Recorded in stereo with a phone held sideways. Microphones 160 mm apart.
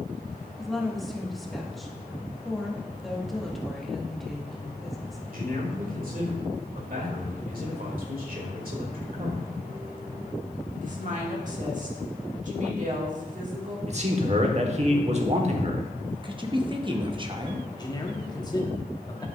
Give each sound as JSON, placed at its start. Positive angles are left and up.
{"t": 0.6, "sound": "a woman speaking", "side_deg": 0, "distance_m": 1.4}
{"t": 5.3, "sound": "a man speaking", "side_deg": -65, "distance_m": 2.5}
{"t": 10.8, "sound": "a woman speaking", "side_deg": -50, "distance_m": 1.9}
{"t": 13.9, "sound": "a man speaking", "side_deg": -45, "distance_m": 1.2}
{"t": 16.1, "sound": "a woman speaking", "side_deg": -30, "distance_m": 0.8}
{"t": 17.8, "sound": "a man speaking", "side_deg": 25, "distance_m": 1.2}